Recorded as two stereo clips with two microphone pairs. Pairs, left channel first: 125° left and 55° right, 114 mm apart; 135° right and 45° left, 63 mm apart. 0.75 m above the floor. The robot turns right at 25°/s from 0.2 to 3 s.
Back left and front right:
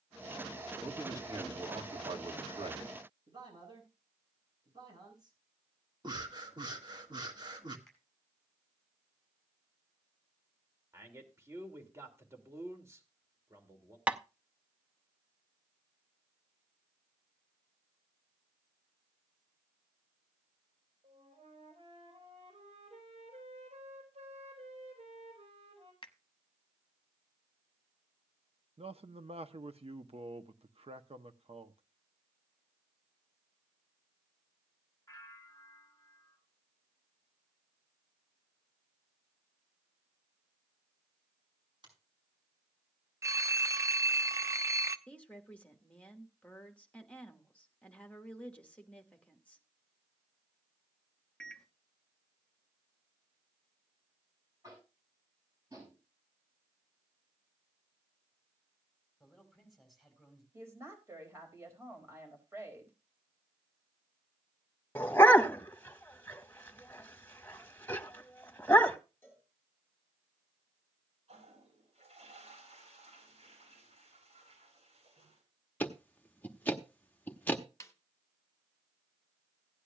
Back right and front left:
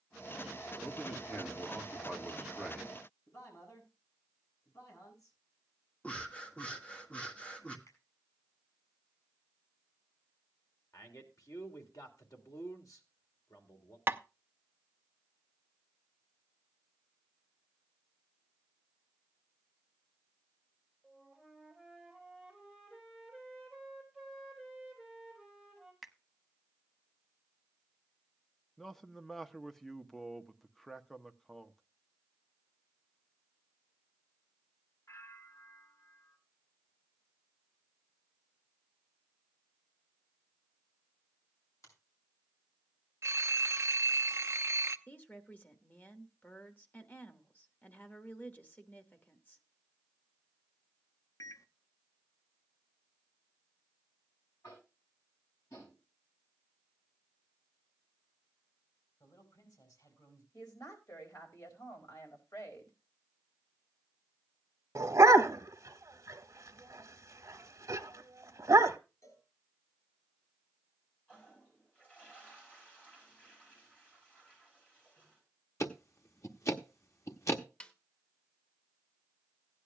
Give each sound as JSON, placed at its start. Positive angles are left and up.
{"t": 0.8, "sound": "a man speaking", "azimuth_deg": -110, "distance_m": 1.6}
{"t": 3.3, "sound": "a man speaking", "azimuth_deg": -105, "distance_m": 8.0}
{"t": 6.0, "sound": "breathing", "azimuth_deg": -75, "distance_m": 1.4}
{"t": 7.9, "sound": "a finger snap", "azimuth_deg": -150, "distance_m": 5.0}
{"t": 10.9, "sound": "a man speaking", "azimuth_deg": -120, "distance_m": 2.5}
{"t": 14.1, "sound": "tapping", "azimuth_deg": 15, "distance_m": 0.6}
{"t": 21.0, "sound": "a flute", "azimuth_deg": -55, "distance_m": 4.0}
{"t": 26.0, "sound": "a finger snap", "azimuth_deg": 140, "distance_m": 0.9}
{"t": 28.8, "sound": "a man speaking", "azimuth_deg": -50, "distance_m": 0.8}
{"t": 35.1, "sound": "a bell", "azimuth_deg": -165, "distance_m": 1.7}
{"t": 41.8, "sound": "a finger snap", "azimuth_deg": -100, "distance_m": 6.0}
{"t": 43.2, "sound": "a phone ringing", "azimuth_deg": 10, "distance_m": 0.5}
{"t": 45.1, "sound": "a woman speaking", "azimuth_deg": -160, "distance_m": 1.2}
{"t": 51.4, "sound": "a microwave", "azimuth_deg": -150, "distance_m": 0.6}
{"t": 54.6, "sound": "tapping", "azimuth_deg": -110, "distance_m": 6.5}
{"t": 59.2, "sound": "a man speaking", "azimuth_deg": -145, "distance_m": 4.0}
{"t": 60.5, "sound": "a woman speaking", "azimuth_deg": -120, "distance_m": 4.5}
{"t": 65.0, "sound": "a dog barking", "azimuth_deg": 55, "distance_m": 1.0}
{"t": 69.2, "sound": "a cowbell", "azimuth_deg": -155, "distance_m": 4.5}
{"t": 71.3, "sound": "a toilet flushing", "azimuth_deg": -65, "distance_m": 5.5}
{"t": 75.8, "sound": "ticking", "azimuth_deg": -160, "distance_m": 0.9}
{"t": 77.8, "sound": "a snare drum", "azimuth_deg": 170, "distance_m": 0.9}